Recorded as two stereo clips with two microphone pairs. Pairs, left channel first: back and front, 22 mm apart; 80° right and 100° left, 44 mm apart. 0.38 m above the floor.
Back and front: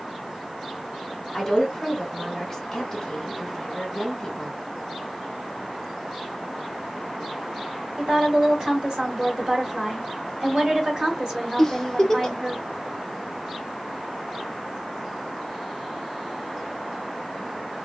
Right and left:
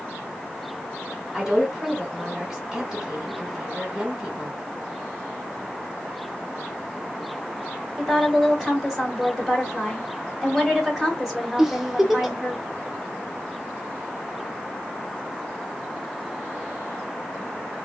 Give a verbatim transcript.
I don't approve of monarchs abdicating in favor of young people. He thought of the little compass on board the Butterfly, and wondered if a compass would help anyone find her.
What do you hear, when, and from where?
1.3 s a woman speaking: 160° left, 1.4 m
8.0 s a woman speaking: 20° left, 1.5 m
11.6 s a giggle: 175° left, 0.5 m